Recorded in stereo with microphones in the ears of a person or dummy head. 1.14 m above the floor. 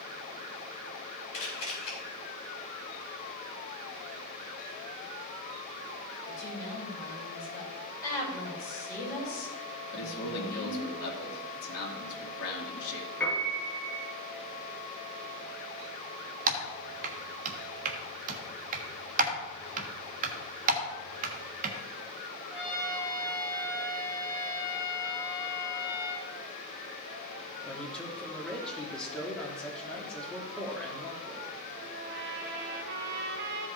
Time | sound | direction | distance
1.3 | a camera shutter | 35° left (ahead or behind) | 4.5 m
6.2 | a woman speaking | 15° left (ahead or behind) | 5.5 m
9.9 | a man speaking | 60° left (ahead or behind) | 2 m
13.2 | a piano | 10° left (ahead or behind) | 4 m
16.5 | typing on a keyboard | 45° right (ahead or behind) | 1.3 m
22.5 | a trumpet | 15° left (ahead or behind) | 3.5 m
27.6 | a man speaking | centre (ahead or behind) | 1.8 m
31.8 | a trumpet | 65° right (ahead or behind) | 1.3 m